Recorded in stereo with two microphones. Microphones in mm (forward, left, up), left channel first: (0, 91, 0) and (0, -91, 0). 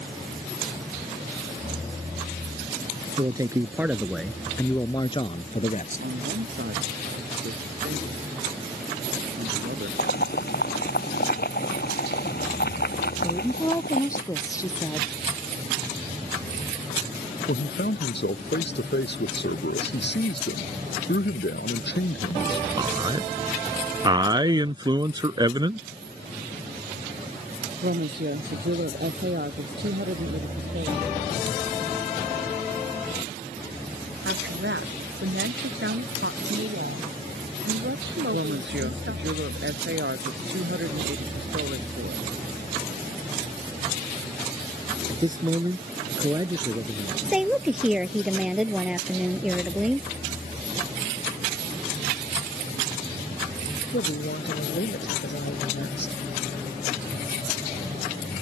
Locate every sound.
3.2 s a man speaking: 25° right (ahead or behind); by 6.0 s 50° left (ahead or behind)
6.0 s a man speaking: 75° right (ahead or behind)
10.0 s boiling: 65° left (ahead or behind)
13.2 s a woman speaking: 20° left (ahead or behind)
17.5 s a man speaking: 70° left (ahead or behind)
22.8 s a man speaking: 25° right (ahead or behind)
27.8 s a woman speaking: 65° right (ahead or behind)
34.2 s a woman speaking: 80° right
38.3 s a woman speaking: 80° right
45.1 s a man speaking: 20° right (ahead or behind)
47.2 s a woman speaking: 5° right (ahead or behind)
53.9 s a woman speaking: 75° left (ahead or behind)